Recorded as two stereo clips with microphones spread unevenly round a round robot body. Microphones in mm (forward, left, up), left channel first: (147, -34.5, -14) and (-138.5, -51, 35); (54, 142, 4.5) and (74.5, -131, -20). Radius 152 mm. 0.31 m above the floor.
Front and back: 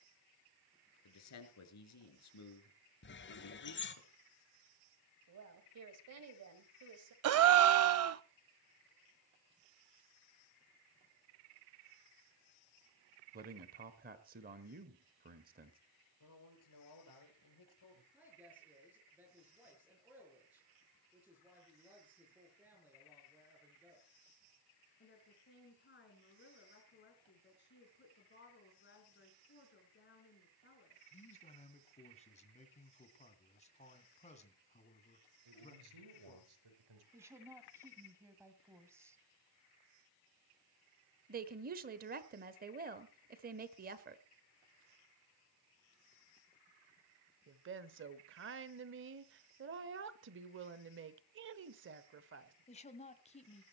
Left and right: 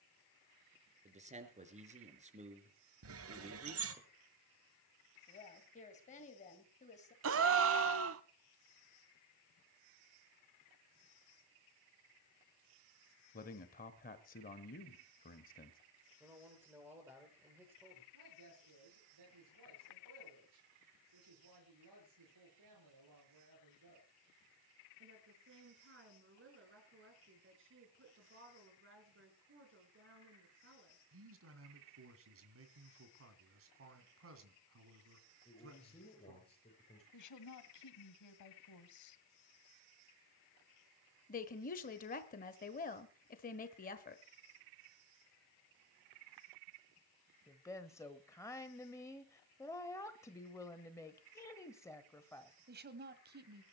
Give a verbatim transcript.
The descent was easy and smooth, and we reached it. Well, here's Fanny then, who is... Letting a top hat sit on you, for instance. Colonel wanted to know all about it, and Hicks told him. My guess is that his wife's an oil rich, which is why he lugs his whole family along wherever he goes. And at the same time, Marilla recollected that she had put the bottle of raspberry cordial down in the cellar. These dynamic forces making for progress aren't present, however. They threaten thoughts that the conspiracy. You shall not keep me here by force. They can usually direct them as they will, if they make the effort. You've been so kind to me that I ought to be willing to make any sacrifice. They shall not keep me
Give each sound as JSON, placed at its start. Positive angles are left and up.
{"t": 1.1, "sound": "a man speaking", "azimuth_deg": -20, "distance_m": 3.5}
{"t": 3.0, "sound": "a bird", "azimuth_deg": -50, "distance_m": 1.4}
{"t": 5.3, "sound": "a woman speaking", "azimuth_deg": 160, "distance_m": 2.0}
{"t": 7.2, "sound": "a gasp", "azimuth_deg": -135, "distance_m": 0.6}
{"t": 13.3, "sound": "a man speaking", "azimuth_deg": 135, "distance_m": 1.4}
{"t": 16.2, "sound": "a man speaking", "azimuth_deg": -5, "distance_m": 7.0}
{"t": 18.1, "sound": "a woman speaking", "azimuth_deg": -90, "distance_m": 6.5}
{"t": 25.0, "sound": "a woman speaking", "azimuth_deg": -45, "distance_m": 4.0}
{"t": 31.1, "sound": "a man speaking", "azimuth_deg": -55, "distance_m": 2.5}
{"t": 35.5, "sound": "a man speaking", "azimuth_deg": 165, "distance_m": 5.0}
{"t": 37.1, "sound": "a woman speaking", "azimuth_deg": 95, "distance_m": 2.0}
{"t": 41.3, "sound": "a woman speaking", "azimuth_deg": 135, "distance_m": 1.1}
{"t": 47.5, "sound": "a woman speaking", "azimuth_deg": 175, "distance_m": 1.1}
{"t": 52.7, "sound": "a woman speaking", "azimuth_deg": -50, "distance_m": 1.6}